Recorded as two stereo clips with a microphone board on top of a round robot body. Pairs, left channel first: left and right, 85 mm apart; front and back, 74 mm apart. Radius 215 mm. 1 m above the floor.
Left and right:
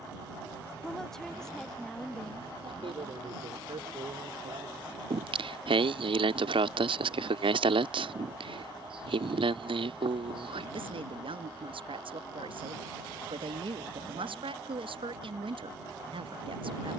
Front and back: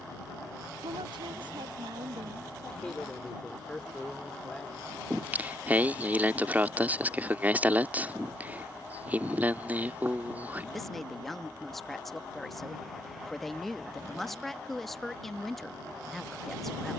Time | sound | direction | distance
0.8 | a woman speaking | 175° left | ?
2.6 | a man speaking | 80° right | ?
5.1 | singing | 110° right | ?
10.7 | a woman speaking | 85° right | ?